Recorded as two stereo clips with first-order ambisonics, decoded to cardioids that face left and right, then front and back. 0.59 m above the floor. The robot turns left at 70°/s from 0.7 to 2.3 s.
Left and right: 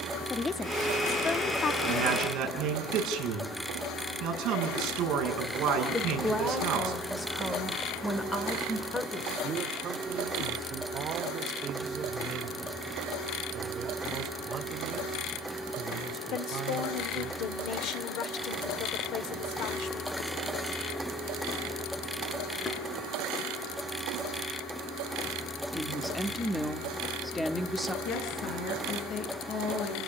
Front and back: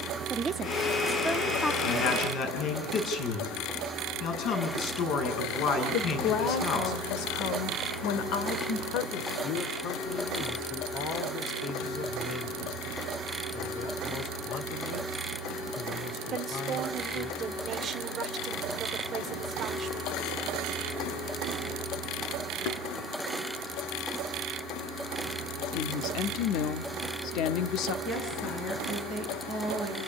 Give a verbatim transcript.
But it isn't. It's firmly fastened. Imagine that name fits you. Now tell me the story of why you the came to this house. Has come when I can purpose your company through all the stages of manhood. The most wantedness, the most But a storm of indignation rushed in to fill the place of astonishment. It was empty mill, standing beside. Yes, sire, and they always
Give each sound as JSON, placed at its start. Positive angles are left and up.
{"t": 0.3, "sound": "a woman speaking", "azimuth_deg": 145, "distance_m": 0.6}
{"t": 1.8, "sound": "a man speaking", "azimuth_deg": 0, "distance_m": 7.5}
{"t": 5.9, "sound": "a woman speaking", "azimuth_deg": 10, "distance_m": 2.5}
{"t": 9.4, "sound": "a man speaking", "azimuth_deg": -35, "distance_m": 1.6}
{"t": 16.3, "sound": "a woman speaking", "azimuth_deg": 115, "distance_m": 1.9}
{"t": 22.6, "sound": "a thud", "azimuth_deg": 20, "distance_m": 3.0}
{"t": 25.7, "sound": "a woman speaking", "azimuth_deg": 10, "distance_m": 1.1}
{"t": 28.1, "sound": "a woman speaking", "azimuth_deg": 60, "distance_m": 7.5}